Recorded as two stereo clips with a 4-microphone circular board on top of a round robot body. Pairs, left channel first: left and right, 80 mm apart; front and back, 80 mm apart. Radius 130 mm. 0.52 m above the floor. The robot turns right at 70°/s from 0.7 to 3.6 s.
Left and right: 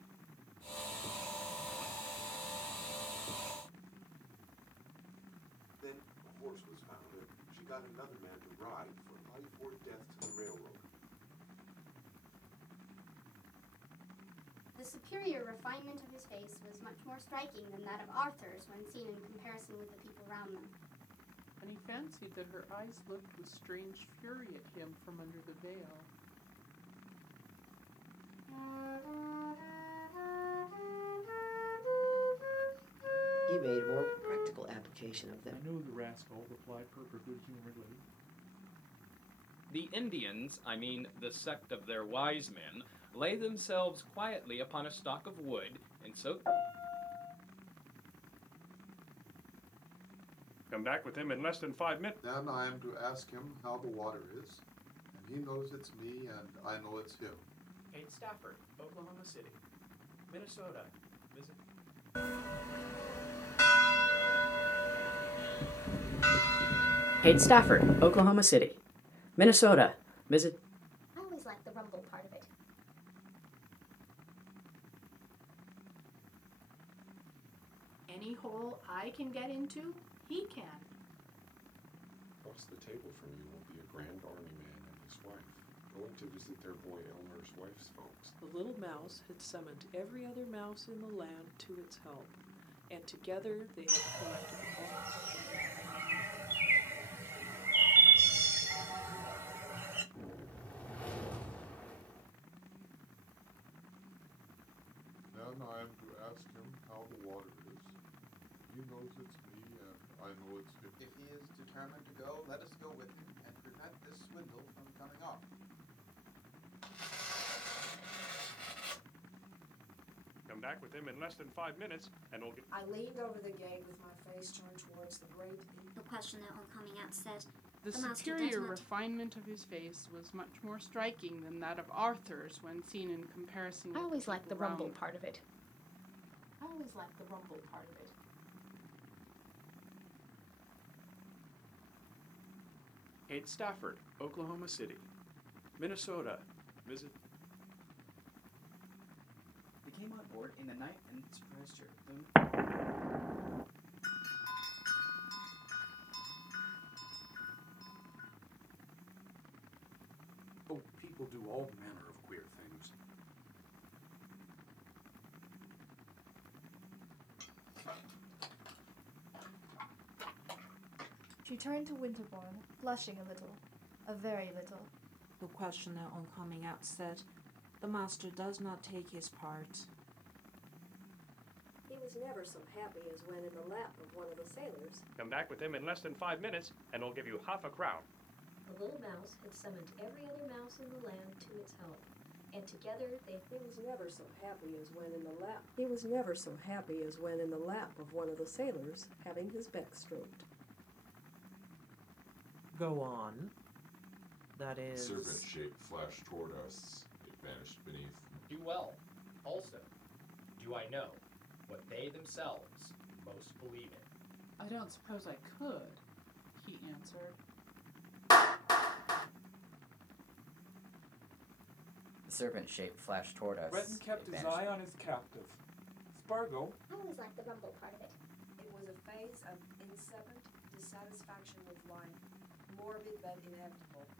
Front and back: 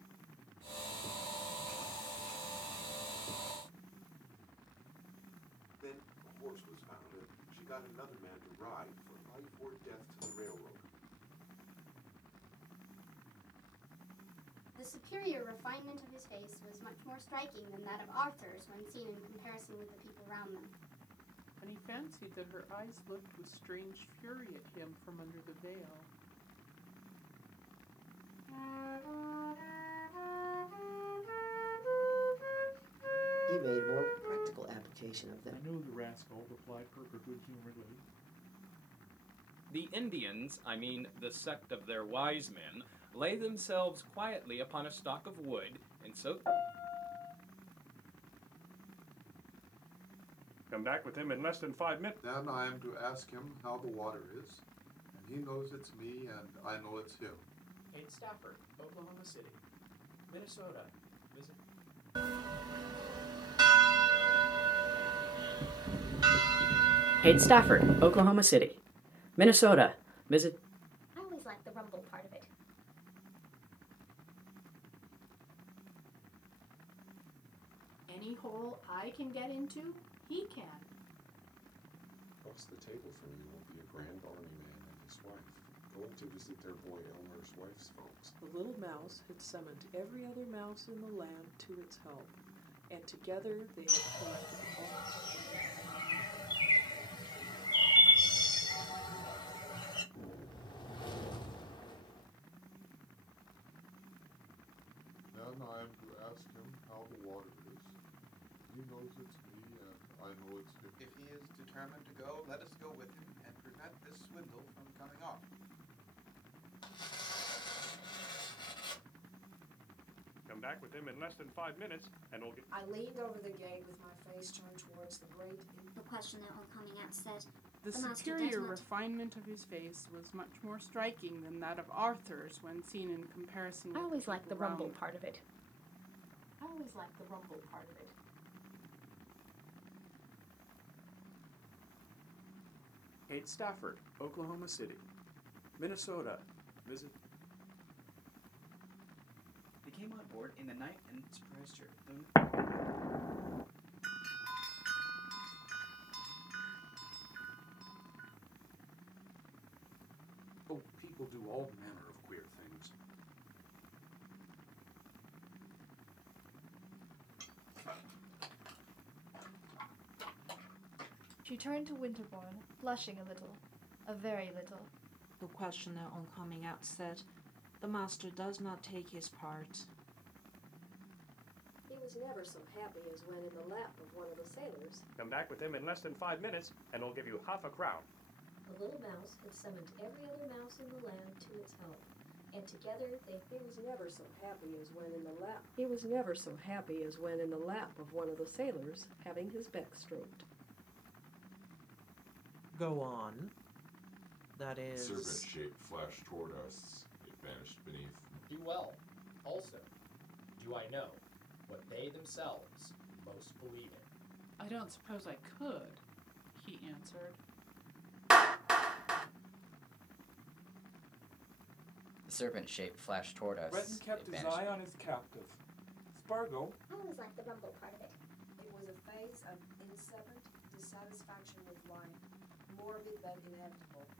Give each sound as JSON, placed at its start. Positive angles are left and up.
{"t": 5.8, "sound": "a man speaking", "azimuth_deg": 50, "distance_m": 2.5}
{"t": 10.2, "sound": "a dropped coin", "azimuth_deg": 35, "distance_m": 1.9}
{"t": 14.8, "sound": "a woman speaking", "azimuth_deg": 40, "distance_m": 2.5}
{"t": 21.6, "sound": "a woman speaking", "azimuth_deg": 45, "distance_m": 1.0}
{"t": 28.5, "sound": "a flute", "azimuth_deg": 60, "distance_m": 1.9}
{"t": 33.5, "sound": "a man speaking", "azimuth_deg": -165, "distance_m": 1.1}
{"t": 35.5, "sound": "a man speaking", "azimuth_deg": -45, "distance_m": 0.9}
{"t": 39.7, "sound": "a man speaking", "azimuth_deg": 145, "distance_m": 0.9}
{"t": 46.5, "sound": "a piano", "azimuth_deg": 35, "distance_m": 2.5}
{"t": 50.7, "sound": "a man speaking", "azimuth_deg": 170, "distance_m": 0.8}
{"t": 52.2, "sound": "a man speaking", "azimuth_deg": 60, "distance_m": 2.5}
{"t": 57.9, "sound": "a woman speaking", "azimuth_deg": 15, "distance_m": 1.8}
{"t": 62.1, "sound": "a bell", "azimuth_deg": 145, "distance_m": 0.8}
{"t": 67.2, "sound": "a woman speaking", "azimuth_deg": 125, "distance_m": 1.0}
{"t": 71.2, "sound": "a woman speaking", "azimuth_deg": 65, "distance_m": 1.4}
{"t": 78.1, "sound": "a woman speaking", "azimuth_deg": 5, "distance_m": 2.0}
{"t": 82.4, "sound": "a man speaking", "azimuth_deg": 20, "distance_m": 1.6}
{"t": 88.4, "sound": "a woman speaking", "azimuth_deg": 175, "distance_m": 1.1}
{"t": 93.9, "sound": "a bird", "azimuth_deg": -25, "distance_m": 0.7}
{"t": 100.2, "sound": "a whoosh", "azimuth_deg": 15, "distance_m": 0.8}
{"t": 105.3, "sound": "a man speaking", "azimuth_deg": 10, "distance_m": 1.5}
{"t": 111.0, "sound": "a man speaking", "azimuth_deg": 85, "distance_m": 1.9}
{"t": 116.8, "sound": "tearing paper", "azimuth_deg": 10, "distance_m": 1.6}
{"t": 120.5, "sound": "a man speaking", "azimuth_deg": -5, "distance_m": 0.8}
{"t": 122.7, "sound": "a woman speaking", "azimuth_deg": 140, "distance_m": 1.9}
{"t": 126.0, "sound": "a woman speaking", "azimuth_deg": -5, "distance_m": 1.8}
{"t": 127.8, "sound": "a woman speaking", "azimuth_deg": -155, "distance_m": 0.8}
{"t": 133.9, "sound": "a woman speaking", "azimuth_deg": 155, "distance_m": 0.7}
{"t": 136.6, "sound": "a woman speaking", "azimuth_deg": -140, "distance_m": 1.5}
{"t": 143.3, "sound": "a woman speaking", "azimuth_deg": 15, "distance_m": 0.9}
{"t": 149.8, "sound": "a man speaking", "azimuth_deg": 80, "distance_m": 1.5}
{"t": 152.3, "sound": "an explosion", "azimuth_deg": -20, "distance_m": 0.5}
{"t": 154.0, "sound": "a doorbell", "azimuth_deg": 95, "distance_m": 1.7}
{"t": 160.7, "sound": "a man speaking", "azimuth_deg": 40, "distance_m": 1.6}
{"t": 167.4, "sound": "footsteps", "azimuth_deg": 135, "distance_m": 1.8}
{"t": 171.4, "sound": "a woman speaking", "azimuth_deg": -120, "distance_m": 1.0}
{"t": 175.4, "sound": "a woman speaking", "azimuth_deg": -65, "distance_m": 0.7}
{"t": 181.9, "sound": "a woman speaking", "azimuth_deg": 30, "distance_m": 2.0}
{"t": 185.2, "sound": "a man speaking", "azimuth_deg": -20, "distance_m": 0.8}
{"t": 188.7, "sound": "a woman speaking", "azimuth_deg": 10, "distance_m": 2.5}
{"t": 193.5, "sound": "a woman speaking", "azimuth_deg": 35, "distance_m": 2.5}
{"t": 195.8, "sound": "a woman speaking", "azimuth_deg": 115, "distance_m": 1.1}
{"t": 202.7, "sound": "a woman speaking", "azimuth_deg": -75, "distance_m": 0.8}
{"t": 204.9, "sound": "a man speaking", "azimuth_deg": 60, "distance_m": 2.5}
{"t": 208.5, "sound": "a man speaking", "azimuth_deg": 15, "distance_m": 2.0}
{"t": 214.6, "sound": "a woman speaking", "azimuth_deg": 90, "distance_m": 1.5}
{"t": 218.3, "sound": "a clap", "azimuth_deg": 100, "distance_m": 1.6}
{"t": 222.3, "sound": "a man speaking", "azimuth_deg": -75, "distance_m": 0.9}
{"t": 223.7, "sound": "a man speaking", "azimuth_deg": 45, "distance_m": 1.7}
{"t": 226.9, "sound": "a woman speaking", "azimuth_deg": 45, "distance_m": 2.5}
{"t": 228.6, "sound": "a woman speaking", "azimuth_deg": 10, "distance_m": 1.9}